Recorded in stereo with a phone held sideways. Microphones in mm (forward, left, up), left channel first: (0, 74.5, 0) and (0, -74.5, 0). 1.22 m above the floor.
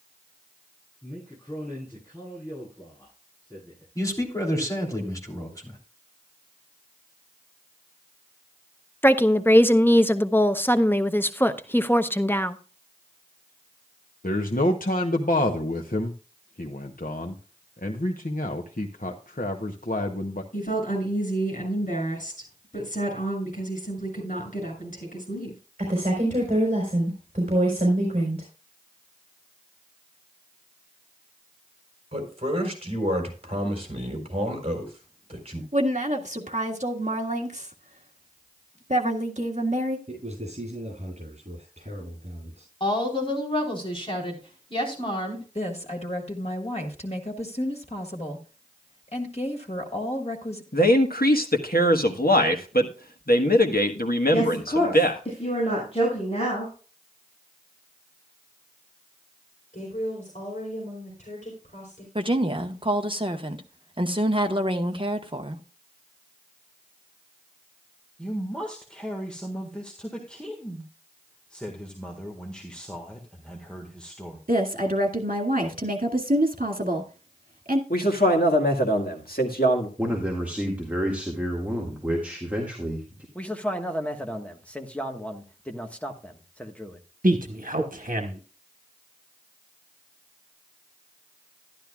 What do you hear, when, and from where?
1.0 s a man speaking: 20° left (ahead or behind), 9 m
4.0 s a man speaking: 25° left (ahead or behind), 3.5 m
9.0 s a woman speaking: 15° left (ahead or behind), 0.7 m
14.2 s a man speaking: 70° left (ahead or behind), 0.8 m
20.5 s a woman speaking: 60° left (ahead or behind), 6.5 m
25.8 s a woman speaking: 45° right (ahead or behind), 4 m
32.1 s a man speaking: 40° right (ahead or behind), 4 m
35.7 s a woman speaking: 55° right (ahead or behind), 1.8 m
40.1 s a man speaking: 45° right (ahead or behind), 8 m
42.8 s a woman speaking: 35° left (ahead or behind), 4 m
45.5 s a woman speaking: 45° left (ahead or behind), 1.6 m
50.7 s a man speaking: 85° left, 1.4 m
54.3 s a woman speaking: 40° left (ahead or behind), 6.5 m
59.7 s a woman speaking: 60° left (ahead or behind), 4 m
62.1 s a woman speaking: 35° right (ahead or behind), 1.1 m
68.2 s a man speaking: 5° left (ahead or behind), 1.6 m
74.5 s a woman speaking: 70° right (ahead or behind), 2 m
77.9 s a man speaking: 90° left, 1.8 m
80.0 s a man speaking: 10° right (ahead or behind), 2 m
83.3 s a man speaking: 10° left (ahead or behind), 1.4 m
87.2 s a man speaking: 65° right (ahead or behind), 1.2 m